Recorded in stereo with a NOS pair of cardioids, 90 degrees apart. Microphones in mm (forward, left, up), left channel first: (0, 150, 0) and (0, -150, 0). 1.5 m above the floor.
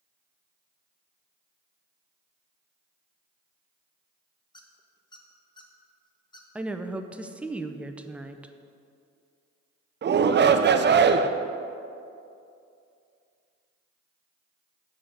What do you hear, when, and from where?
4.5 s a squeak: 15° left, 1.1 m
6.5 s a woman speaking: 5° right, 0.6 m
10.0 s a shout: 35° right, 0.7 m